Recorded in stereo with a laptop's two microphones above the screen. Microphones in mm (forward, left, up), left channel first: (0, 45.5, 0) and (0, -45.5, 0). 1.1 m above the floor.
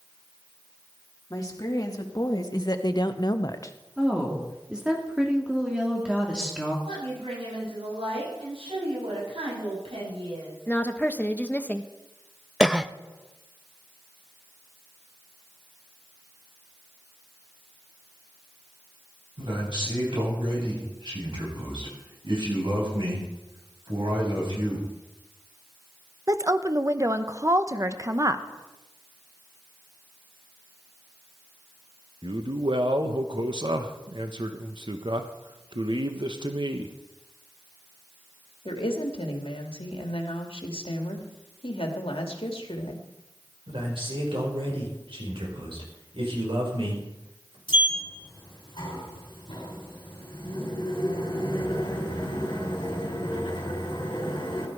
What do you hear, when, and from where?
1.3 s a woman speaking: 40° left (ahead or behind), 3 m; by 3.8 s 30° left (ahead or behind), 0.7 m
4.0 s a woman speaking: 10° right (ahead or behind), 2.5 m
6.8 s a woman speaking: 85° right, 9.5 m
10.7 s a woman speaking: 15° left (ahead or behind), 1.2 m
12.6 s a cough: 10° right (ahead or behind), 0.7 m
19.4 s a man speaking: 65° right (ahead or behind), 8 m
26.3 s a woman speaking: 35° right (ahead or behind), 1.0 m
32.2 s a man speaking: 60° right (ahead or behind), 0.9 m
38.6 s a woman speaking: 80° left, 2 m
43.7 s a man speaking: 65° right (ahead or behind), 5 m
47.7 s a sliding door: 55° left (ahead or behind), 4.5 m